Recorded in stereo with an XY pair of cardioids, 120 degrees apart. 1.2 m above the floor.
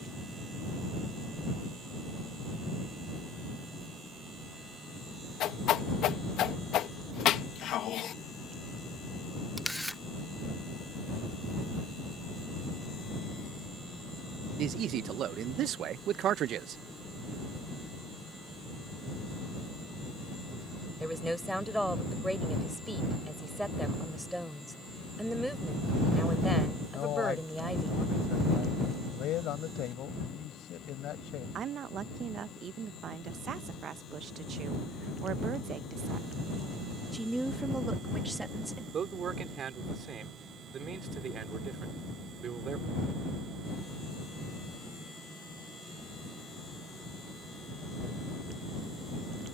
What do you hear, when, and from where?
5.4 s a whoosh: 65° left
9.6 s a camera shutter: 5° right
14.6 s a man speaking: 65° right
21.0 s a woman speaking: 5° right
26.9 s a man speaking: 65° left
31.6 s a woman speaking: 55° right
37.1 s a woman speaking: 15° right
38.9 s a man speaking: 50° right